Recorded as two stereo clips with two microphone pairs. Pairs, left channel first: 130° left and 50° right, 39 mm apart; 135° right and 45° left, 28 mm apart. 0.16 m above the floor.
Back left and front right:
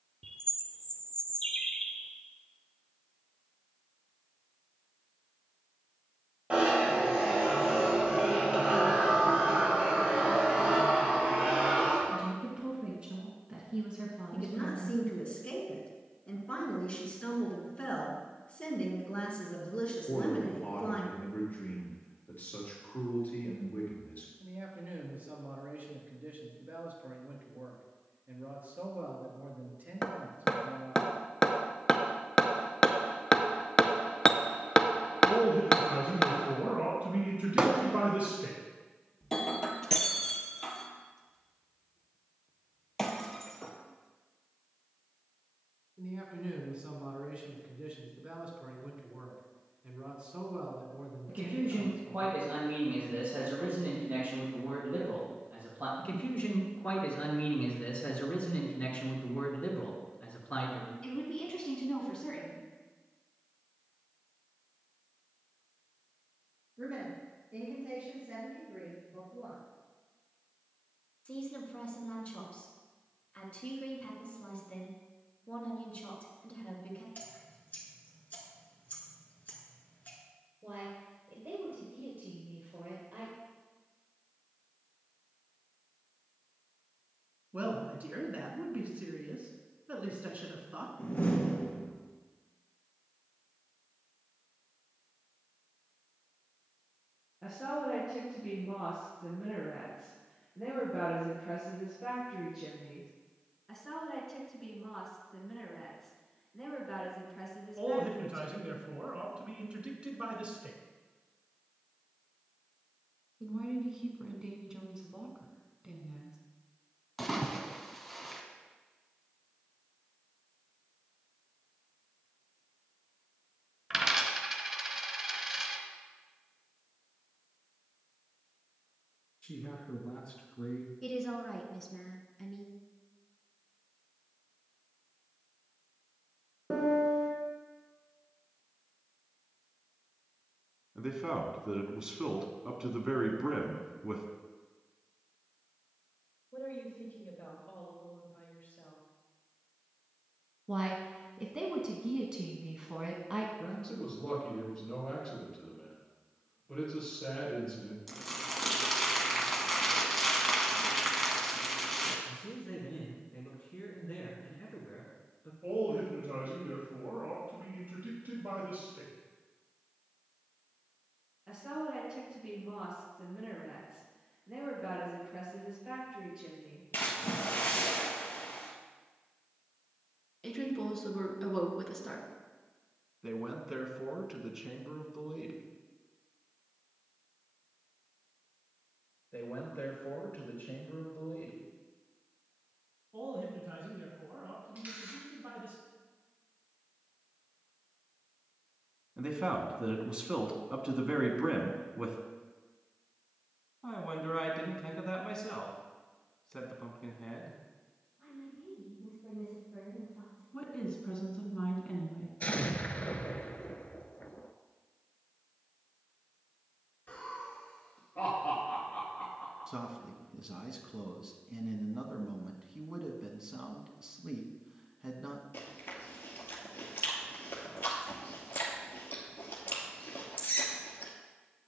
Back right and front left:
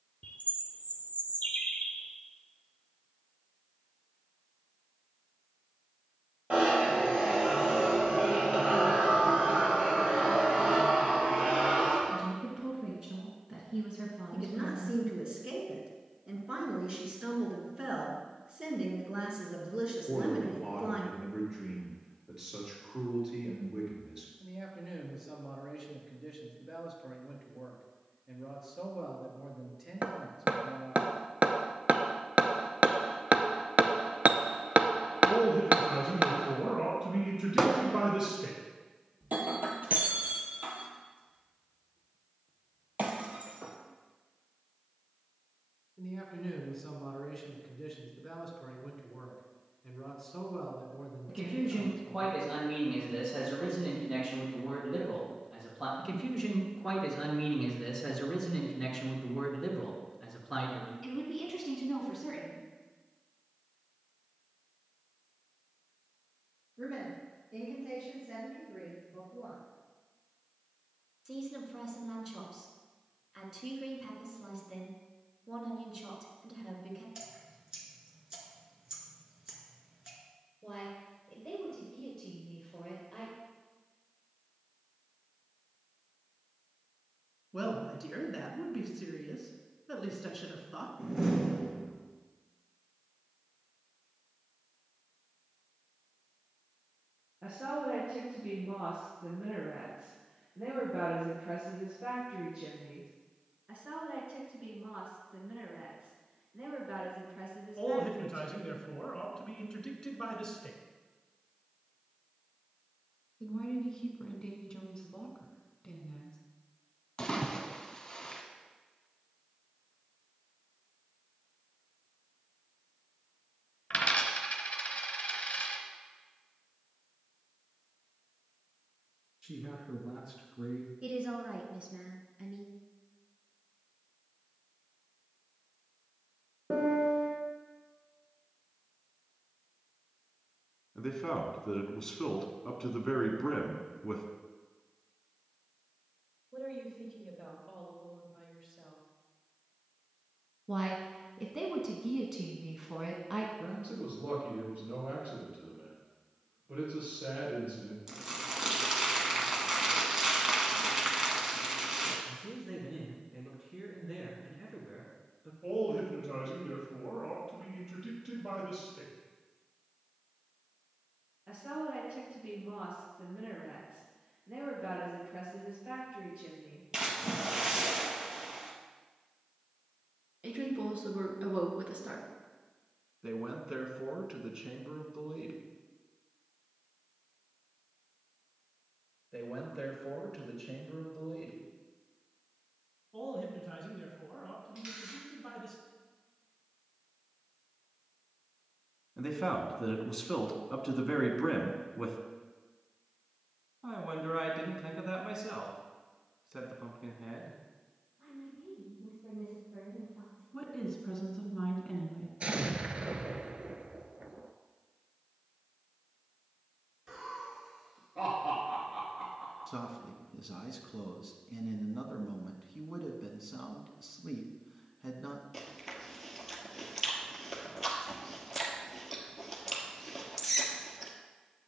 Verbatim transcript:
The dolphin told Rachel that he was her He father's could not cousin. seem to escape it, and finally she stumbled and fell, sending the glasses of delicious Poor little lemonade Otto had flying. never dreamed that such cruelty and wickedness. In the afternoon, with some moderation of conditions, the ballast party went to work and wrought so well that more than ten tons were blown up. All hypnotizing, therefore, ought to be interdicted by the state. In the afternoon, with some moderation of conditions, the ballast party went to work and wrought so well that more than A ten confusion tons were quite blown as up. unmeaning as this has arisen in connection with the word liberal as applied. A confusion quite as unmeaning as this has arisen in connection with the word liberal as applied to. It would be interesting to know for certain. Remember, Incantation seventy-three, Book one. Season and fry some lamb chops. And two green peppers sliced thin, one onion chopped, and a herb bouquet. Why, if they were to guillotine me for it, I... Well, my dear, that would be serious. At least I should have thought. I saw what I took to be mosques and minarets, and they were about as impressive as factory chimneys. I saw what I took to be mosques and minarets, and they were about as impressive as All factory hypnotizing, chimneys. Therefore, ought to be interdicted by the state. Then why did he keep her in Davy Jones's locker? Dan asked. She had her last grave. It is all right, Miss Ma. I mean... And they found that it was filled up to the very brim with... What are you thinking about all alone by yourself? Why, if they were to guillotine me for it, I... Perhaps it was lucky there was no accident to the man. But it's a sad incident. As soon as they went in, they looked here and there and everywhere, but... All hypnotizing, therefore, ought to be interdicted by the state. I saw what I took to be mosques and minarets, and they were about as impressive as factory chimneys. Adrian Bowles awoke with a start. They went, therefore, to the chamber of the lady. They went, therefore, to the chamber of the lady. All hypnotizing, therefore, ought to be interdicted by the state. And they found that it was filled up to the very brim with... I wonder I didn't think of that myself, said the Pumpkinhead. Why, my baby, whispered Missus Bird in thought. What is presence of mind, anyway? Softly, his eyes closed, and in another moment he would have been sound asleep had not...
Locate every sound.
0.2 s a bird: 160° right, 0.8 m
6.5 s a zipper: 10° left, 4.5 m
12.1 s a woman speaking: straight ahead, 2 m
14.3 s a woman speaking: 90° left, 2 m
20.1 s a man speaking: 115° left, 3 m
24.4 s a man speaking: 30° right, 2 m
30.0 s hammering: 65° left, 0.7 m
35.2 s a man speaking: 10° right, 2.5 m
37.6 s hammering: 40° right, 1.4 m
39.2 s breaking glass: 55° left, 1.2 m
46.0 s a man speaking: 60° right, 1.9 m
51.3 s a man speaking: 15° right, 4 m
56.0 s a man speaking: 135° left, 2 m
61.0 s a woman speaking: 140° left, 1.7 m
66.8 s a woman speaking: straight ahead, 3.5 m
71.2 s a woman speaking: 115° left, 2 m
77.2 s dripping: 110° left, 1.9 m
80.6 s a woman speaking: 50° right, 3 m
87.5 s a woman speaking: 40° right, 1.5 m
91.0 s a door slam: 115° left, 2 m
97.4 s a woman speaking: 30° left, 3 m
103.7 s a woman speaking: 50° left, 2.5 m
107.8 s a man speaking: 85° right, 1.6 m
113.4 s a woman speaking: 110° right, 1.4 m
117.2 s a splash: 140° right, 1.6 m
123.9 s a dropped coin: 120° right, 1.1 m
129.4 s a man speaking: 100° left, 1.2 m
131.0 s a woman speaking: 55° left, 1.5 m
136.7 s a piano: 25° left, 1.9 m
140.9 s a man speaking: 90° right, 1.1 m
146.5 s a woman speaking: 115° left, 3 m
150.7 s a woman speaking: 15° right, 1.1 m
153.6 s a man speaking: 60° left, 3.5 m
158.1 s crumpling: 55° left, 1.5 m
162.2 s a man speaking: 110° left, 2 m
165.6 s a man speaking: 20° right, 4 m
171.5 s a woman speaking: 20° left, 3.5 m
176.9 s a splash: 115° left, 1.4 m
180.4 s a woman speaking: 60° left, 1.7 m
183.2 s a man speaking: 25° left, 1.1 m
189.3 s a man speaking: 140° left, 3 m
193.1 s a man speaking: 55° right, 3.5 m
194.8 s a camera shutter: 10° right, 3.5 m
199.2 s a man speaking: 60° right, 1.1 m
203.8 s a man speaking: 85° left, 1.2 m
208.2 s a woman speaking: 10° left, 4 m
210.5 s a woman speaking: 175° left, 2 m
212.4 s an explosion: 85° left, 0.5 m
217.1 s laughter: 110° left, 2.5 m
219.7 s a man speaking: 25° right, 1.0 m
225.5 s chewing: 140° left, 1.3 m